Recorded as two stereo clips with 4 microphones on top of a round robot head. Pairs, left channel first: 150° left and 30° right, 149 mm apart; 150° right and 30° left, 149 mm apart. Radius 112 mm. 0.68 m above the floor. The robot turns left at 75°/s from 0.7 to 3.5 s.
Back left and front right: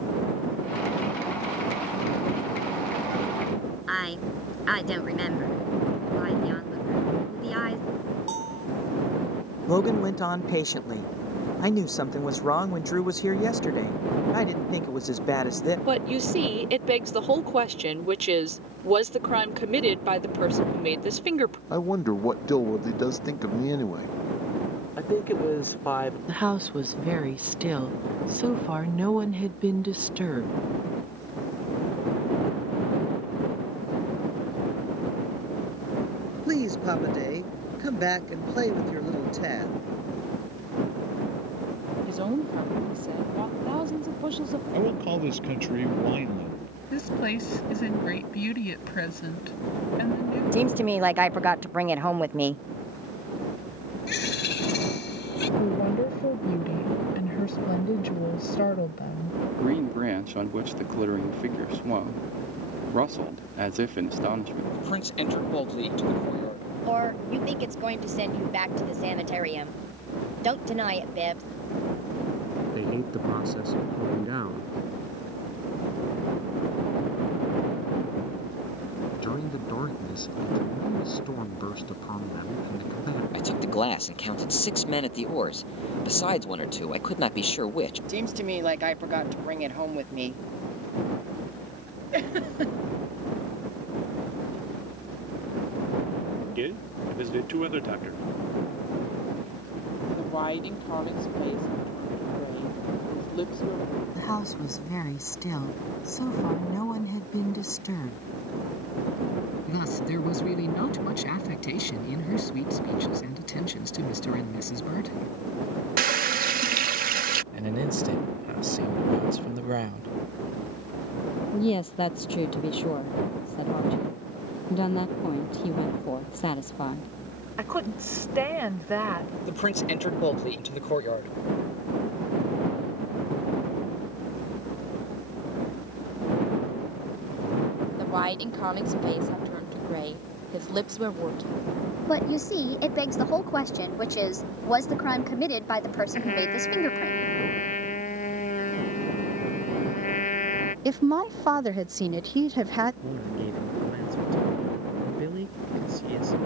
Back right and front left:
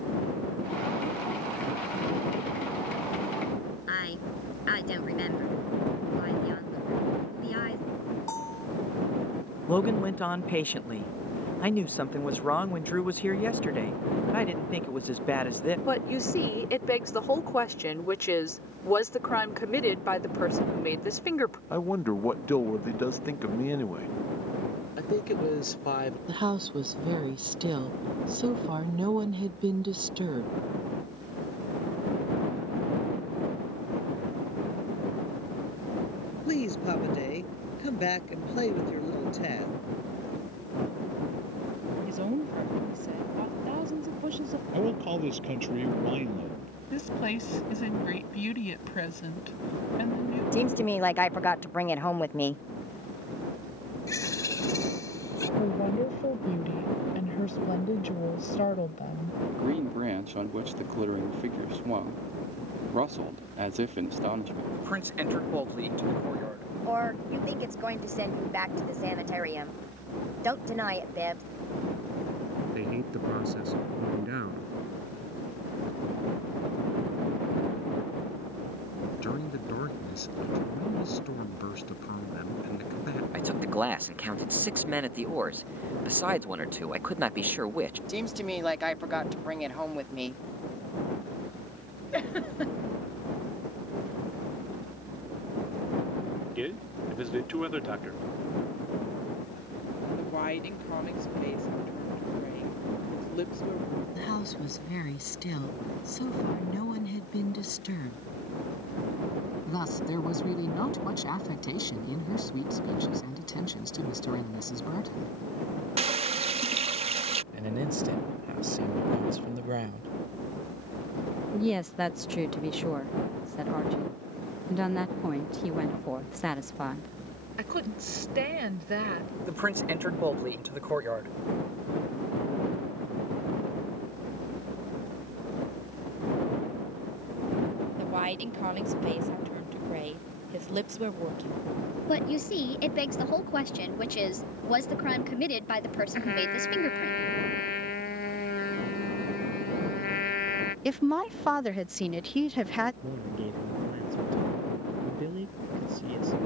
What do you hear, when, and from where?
3.9 s a woman speaking: 120° right
8.3 s a bell: 75° right
9.7 s a man speaking: 150° left
15.9 s a woman speaking: 75° right
21.7 s a man speaking: 160° left
25.0 s a woman speaking: 135° right
26.3 s a woman speaking: 40° left
36.5 s a man speaking: 100° right
42.1 s a woman speaking: 20° left
44.7 s a man speaking: 10° right
46.9 s a woman speaking: 170° left
50.5 s a woman speaking: 90° right
54.1 s a bird: 140° left
55.6 s a woman speaking: 170° left
59.5 s a man speaking: 5° right
64.7 s a man speaking: 105° left
66.8 s a woman speaking: 35° right
72.8 s a man speaking: 30° left
79.2 s a man speaking: 150° right
83.3 s a man speaking: 110° left
88.1 s a woman speaking: 55° right
92.1 s a giggle: 65° right
96.5 s a man speaking: 50° right
100.2 s a woman speaking: 155° right
104.2 s a woman speaking: 140° right
109.7 s a man speaking: 145° left
116.0 s a running tap: 15° right
117.5 s a man speaking: straight ahead
121.5 s a woman speaking: 120° left
127.6 s a woman speaking: 45° left
129.5 s a man speaking: 105° left
138.0 s a woman speaking: 20° left
142.1 s a woman speaking: 145° right
146.1 s a trumpet: 170° right
150.8 s a woman speaking: 55° right
153.0 s a man speaking: 5° right